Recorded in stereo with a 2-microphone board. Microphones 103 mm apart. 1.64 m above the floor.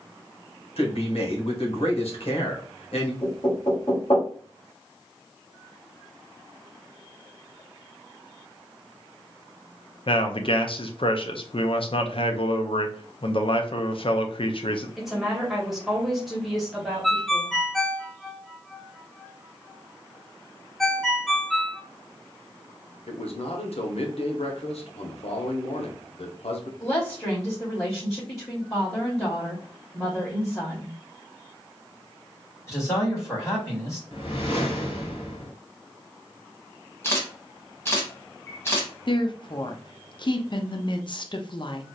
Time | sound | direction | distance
0.8 | a man speaking | 70° left (ahead or behind) | 1.5 m
3.2 | knocking | 55° left (ahead or behind) | 1.8 m
10.1 | a man speaking | 60° left (ahead or behind) | 0.6 m
15.0 | a woman speaking | centre (ahead or behind) | 1.4 m
17.0 | a ringtone | centre (ahead or behind) | 0.5 m
23.1 | a man speaking | 80° left | 1.0 m
26.8 | a woman speaking | 25° left (ahead or behind) | 2.5 m
32.7 | a man speaking | 30° left (ahead or behind) | 2 m
34.1 | a whoosh | 55° left (ahead or behind) | 2.5 m
37.0 | a camera shutter | 25° left (ahead or behind) | 1.2 m
39.1 | a woman speaking | 50° left (ahead or behind) | 0.6 m